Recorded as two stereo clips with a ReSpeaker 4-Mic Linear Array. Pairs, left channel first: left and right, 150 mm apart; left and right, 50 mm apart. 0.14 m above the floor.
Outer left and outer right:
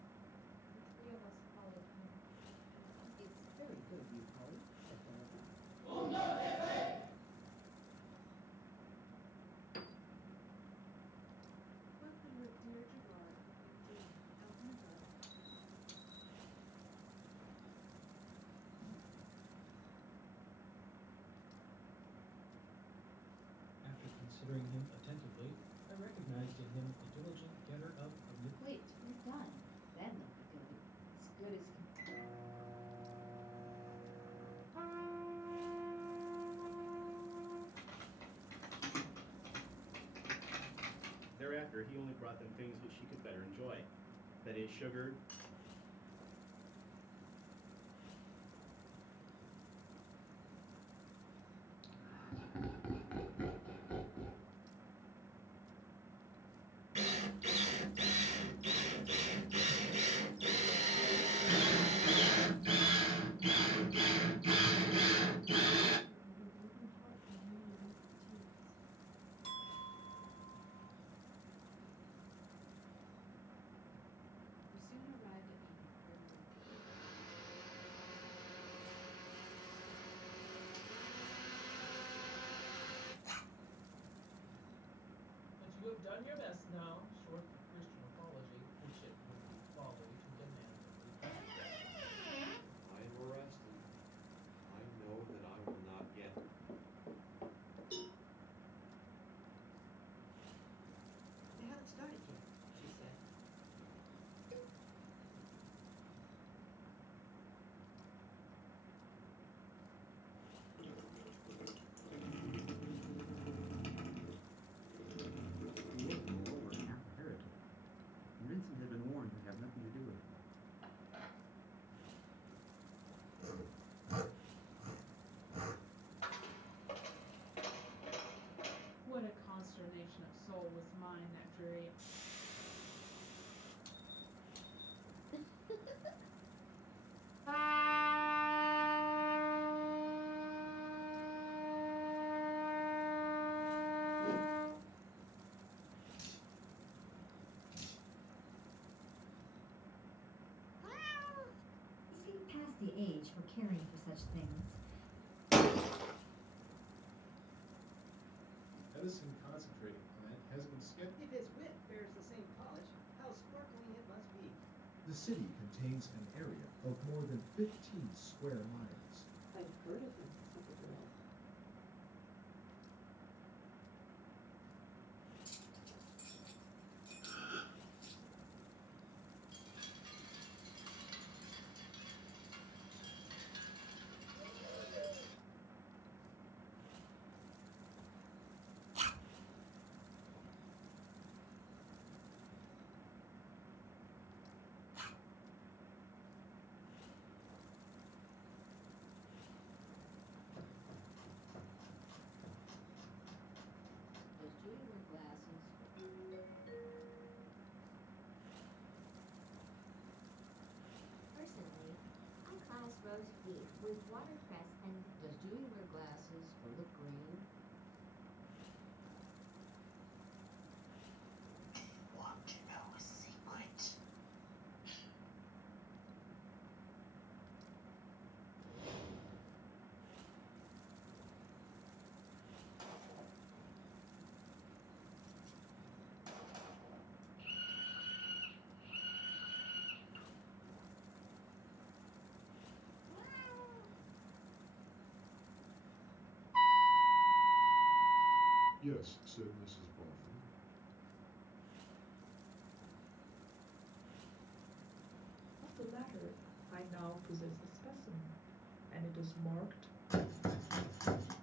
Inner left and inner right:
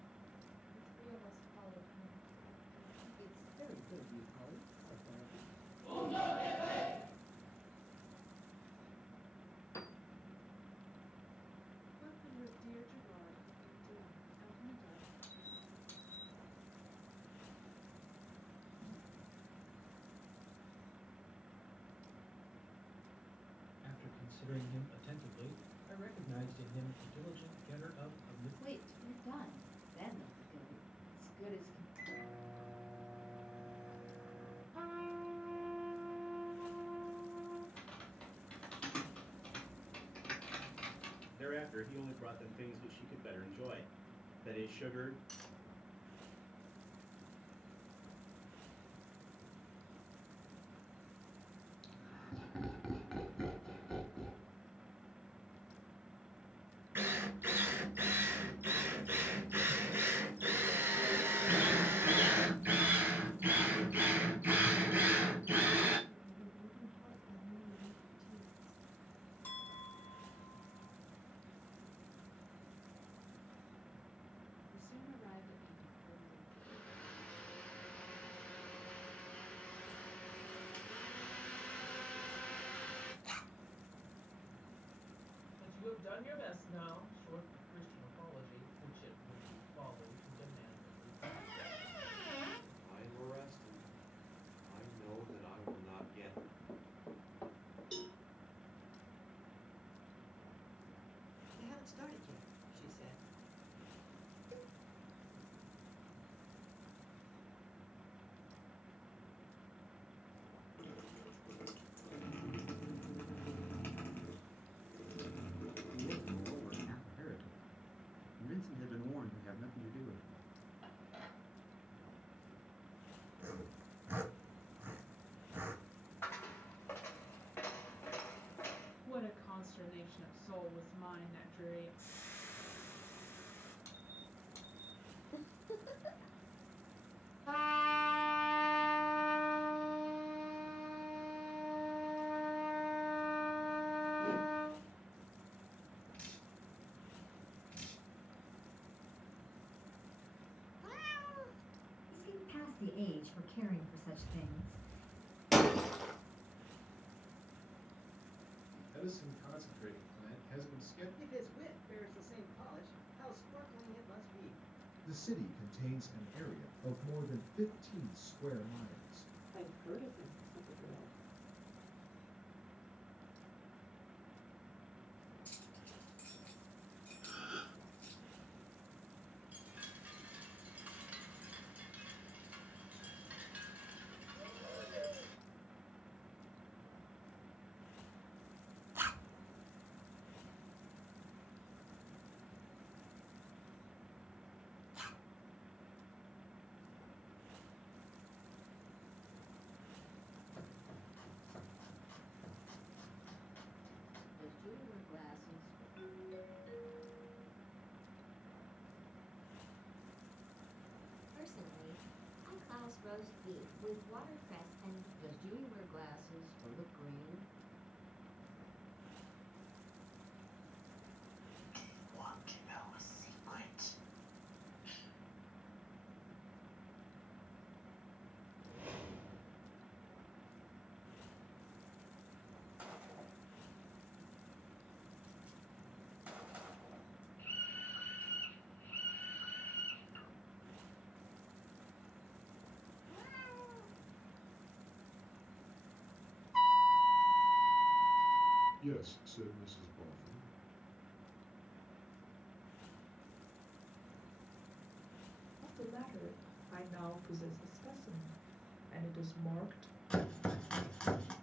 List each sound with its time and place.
0.7 s a woman speaking: 5° right (ahead or behind), 2.5 m; by 3.1 s 30° left (ahead or behind), 2 m
3.2 s a man speaking: 40° left (ahead or behind), 2.0 m
5.8 s a shout: 25° left (ahead or behind), 3 m
9.7 s a piano: 70° left (ahead or behind), 0.8 m
12.0 s a woman speaking: 15° left (ahead or behind), 1.7 m
15.2 s a squeak: 45° left (ahead or behind), 3 m
18.8 s a snare drum: 35° left (ahead or behind), 2.5 m
23.8 s a man speaking: 30° left (ahead or behind), 3 m
28.6 s a woman speaking: 20° left (ahead or behind), 2.5 m
31.9 s a microwave: 20° right (ahead or behind), 1.4 m
34.7 s a trumpet: 20° right (ahead or behind), 0.6 m
37.8 s typing on a keyboard: 20° left (ahead or behind), 1.5 m
41.4 s a man speaking: 5° right (ahead or behind), 2.0 m
45.3 s cutlery clinking: 10° left (ahead or behind), 0.8 m
51.8 s laughter: 10° left (ahead or behind), 1.2 m
57.0 s a drill: 45° right (ahead or behind), 0.8 m
61.5 s a drill: 40° right (ahead or behind), 1.2 m
66.1 s a woman speaking: 10° right (ahead or behind), 2.5 m
69.4 s a clink: 40° left (ahead or behind), 3 m
74.7 s a woman speaking: 60° left (ahead or behind), 2 m
76.5 s a blender: 30° left (ahead or behind), 1.4 m
83.2 s a zipper: 20° left (ahead or behind), 0.8 m
85.6 s a woman speaking: 30° left (ahead or behind), 3 m
91.2 s a squeak: 50° left (ahead or behind), 1.9 m
92.7 s a man speaking: 10° left (ahead or behind), 2 m
95.3 s running footsteps: 25° right (ahead or behind), 0.7 m; by 97.8 s 60° left (ahead or behind), 1.8 m
97.9 s a cowbell: 10° left (ahead or behind), 2.5 m
101.6 s a man speaking: 10° right (ahead or behind), 1.3 m
104.5 s a cowbell: 65° right (ahead or behind), 0.7 m
110.8 s dripping: 40° left (ahead or behind), 1.4 m
115.9 s a man speaking: 15° left (ahead or behind), 1.2 m
120.8 s dishes clattering: 10° right (ahead or behind), 2.5 m
123.4 s sawing: 40° right (ahead or behind), 1.1 m
126.2 s a dropped coin: 45° left (ahead or behind), 1.2 m
129.1 s a woman speaking: 25° left (ahead or behind), 1.1 m
132.0 s frying: 50° left (ahead or behind), 1.0 m
133.8 s a squeak: 70° left (ahead or behind), 2 m
135.3 s a giggle: 50° left (ahead or behind), 0.8 m
137.5 s a trumpet: 10° left (ahead or behind), 1.5 m
144.2 s a whoosh: 25° left (ahead or behind), 2.5 m
146.1 s dripping: 30° left (ahead or behind), 3 m
150.8 s a cat meowing: centre (ahead or behind), 0.7 m
152.1 s a woman speaking: 35° left (ahead or behind), 2.0 m
154.2 s an explosion: 60° left (ahead or behind), 1.7 m
155.5 s breaking glass: centre (ahead or behind), 1.1 m
158.7 s a man speaking: 20° left (ahead or behind), 3 m
161.2 s a man speaking: centre (ahead or behind), 2 m
165.1 s a man speaking: centre (ahead or behind), 1.7 m
169.5 s a woman speaking: 20° left (ahead or behind), 3 m
175.4 s keys jangling: 30° left (ahead or behind), 2 m
177.2 s a gasp: 15° right (ahead or behind), 1.2 m
179.5 s a chime: 30° right (ahead or behind), 0.9 m
184.3 s breathing: 70° right (ahead or behind), 0.6 m
188.9 s a zipper: 45° right (ahead or behind), 0.5 m
194.9 s a zipper: 15° right (ahead or behind), 1.6 m
200.5 s chopping: 40° left (ahead or behind), 2.5 m
204.3 s a woman speaking: 35° left (ahead or behind), 2 m
206.0 s a doorbell: 25° left (ahead or behind), 2.5 m
211.3 s a woman speaking: 15° right (ahead or behind), 1.3 m
215.2 s a woman speaking: 30° right (ahead or behind), 1.4 m
221.7 s whispering: 30° left (ahead or behind), 1.3 m
224.8 s a cough: 30° left (ahead or behind), 1.2 m
228.6 s a whoosh: 35° right (ahead or behind), 1.0 m
232.8 s a gunshot: 30° right (ahead or behind), 1.3 m
237.4 s a scream: 40° left (ahead or behind), 2.5 m
243.0 s a cat meowing: 35° left (ahead or behind), 2.5 m
246.5 s a trumpet: 5° right (ahead or behind), 0.7 m
248.8 s a man speaking: 5° left (ahead or behind), 1.4 m
255.6 s a woman speaking: 5° right (ahead or behind), 1.6 m
260.1 s chopping: 20° left (ahead or behind), 1.0 m